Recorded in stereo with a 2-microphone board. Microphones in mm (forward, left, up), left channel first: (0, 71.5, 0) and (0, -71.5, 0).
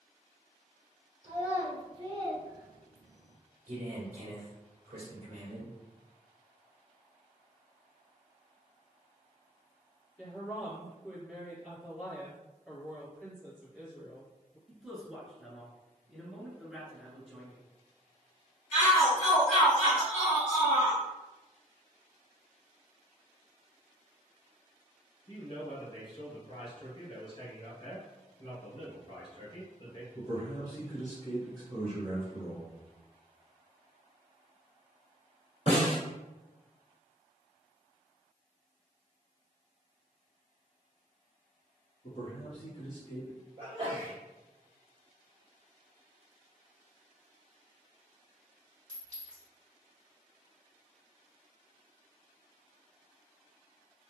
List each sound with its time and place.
1.2 s a child speaking: 45° right (ahead or behind), 1.6 m; by 3.4 s centre (ahead or behind), 0.9 m
3.7 s a man speaking: 45° right (ahead or behind), 1.6 m
10.2 s a woman speaking: 10° left (ahead or behind), 2.0 m
14.7 s a man speaking: centre (ahead or behind), 1.1 m
18.7 s a shout: 50° left (ahead or behind), 2.0 m
25.3 s a man speaking: 35° left (ahead or behind), 1.6 m
30.1 s a man speaking: 30° right (ahead or behind), 1.7 m
35.7 s a snare drum: 45° left (ahead or behind), 2.0 m
42.0 s a man speaking: 30° left (ahead or behind), 1.9 m
43.6 s a sneeze: 40° right (ahead or behind), 1.6 m
48.9 s a clink: 15° left (ahead or behind), 1.9 m